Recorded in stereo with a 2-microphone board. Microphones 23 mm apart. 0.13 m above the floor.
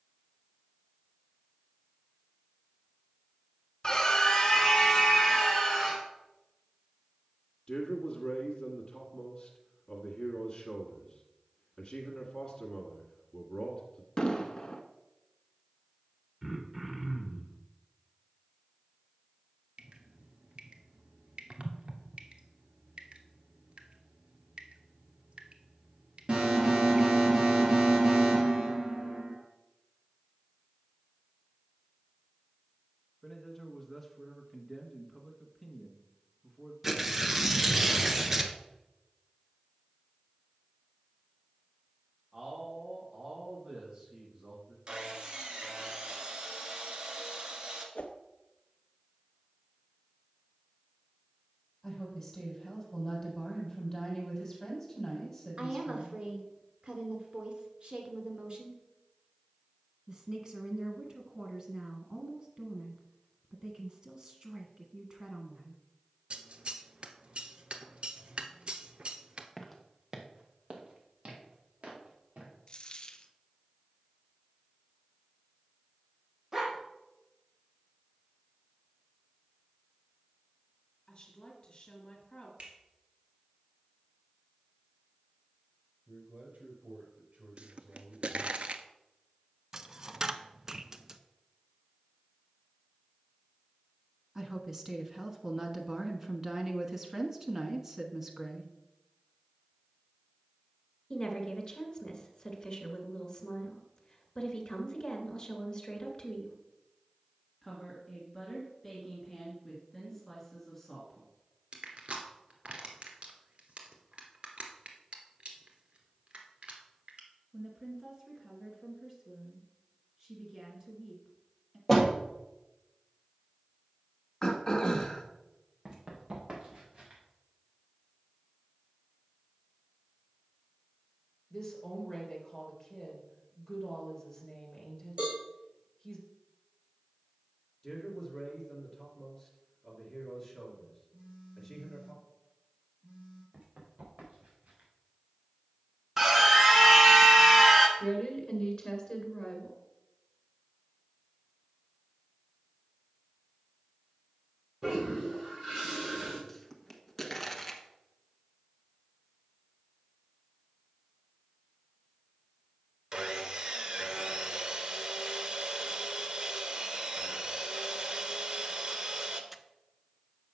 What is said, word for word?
Deirdre was raised on the topmost of the hero's shoulders, and she and her foster mother were brought to Benedetto was thus forever condemned in public opinion before All, all this he exulted. I hope his state of health will not debar him from dining with his friends tonight, said I Miss am Fry. afraid, cut in the voice, shaken with emotion. The snakes are in their winter quarters now, almost dormant, but they can still strike if you tread on them. I should like to show my prowess. We are glad to report that Georgie has all we I hope his state of health will not debar him from dining with his friends tonight, said Miss Gray. He never gave a chance, miss, said Fisher with a little smile. But if he comes again, I'll show him straight up to you. Cover a buttered baking pan with thin slices of salt pork. When the princess recovered from her swoon, she began to weep. This hombre they call the kid, Goodall is his name, ain't it? He's... Deirdre was raised on the topmost of the hero's shoulders, and she and her father... Dreaded and detested rival.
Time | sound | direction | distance
3.8 | a scream | 25° left (ahead or behind) | 1.7 m
7.7 | a man speaking | 30° left (ahead or behind) | 1.3 m
14.2 | an explosion | 35° left (ahead or behind) | 0.9 m
16.4 | throat clearing | 10° right (ahead or behind) | 1.2 m
19.8 | dripping | 55° right (ahead or behind) | 0.8 m
26.3 | an alarm | 40° right (ahead or behind) | 3 m
33.2 | a man speaking | 5° left (ahead or behind) | 1.5 m
36.8 | tearing paper | 10° right (ahead or behind) | 0.8 m
42.3 | a man speaking | 30° right (ahead or behind) | 4.5 m
44.9 | sawing | 40° right (ahead or behind) | 1.4 m
48.0 | a whoosh | 75° left (ahead or behind) | 0.7 m
51.8 | a woman speaking | 15° left (ahead or behind) | 4 m
55.6 | a woman speaking | 40° right (ahead or behind) | 1.7 m
60.1 | a woman speaking | 25° right (ahead or behind) | 1.6 m
66.3 | scissors | 50° right (ahead or behind) | 0.8 m
69.6 | footsteps | 15° left (ahead or behind) | 1.4 m
72.7 | a dropped coin | 40° left (ahead or behind) | 0.6 m
76.5 | a dog barking | 20° right (ahead or behind) | 2.5 m
81.1 | a woman speaking | 35° left (ahead or behind) | 1.9 m
82.6 | a finger snap | 50° right (ahead or behind) | 2 m
86.1 | a man speaking | 65° right (ahead or behind) | 3 m
87.6 | a pop | 55° right (ahead or behind) | 0.5 m
89.7 | a dropped coin | 20° right (ahead or behind) | 0.5 m
94.3 | a woman speaking | 15° right (ahead or behind) | 1.1 m
101.1 | a woman speaking | 30° left (ahead or behind) | 1.8 m
107.6 | a woman speaking | 10° left (ahead or behind) | 1.9 m
111.7 | crushing | 55° right (ahead or behind) | 1.5 m
117.5 | a woman speaking | 20° right (ahead or behind) | 1.8 m
121.9 | a door slam | 5° left (ahead or behind) | 2 m
124.4 | throat clearing | 25° left (ahead or behind) | 1.1 m
125.8 | running footsteps | 25° right (ahead or behind) | 2.5 m
131.5 | a woman speaking | 20° left (ahead or behind) | 2.5 m
135.2 | a cowbell | 50° right (ahead or behind) | 4.5 m
137.8 | a man speaking | 10° left (ahead or behind) | 2.5 m
141.1 | a phone buzzing | 75° right (ahead or behind) | 3.5 m
143.5 | running footsteps | 65° right (ahead or behind) | 3.5 m
146.2 | a scream | 15° right (ahead or behind) | 1.6 m
148.0 | a woman speaking | 25° left (ahead or behind) | 1.7 m
154.8 | a toilet flushing | 25° right (ahead or behind) | 3.5 m
156.5 | a pop | 10° left (ahead or behind) | 1.0 m
163.1 | sawing | 35° right (ahead or behind) | 0.9 m
169.5 | breathing | 10° right (ahead or behind) | 0.5 m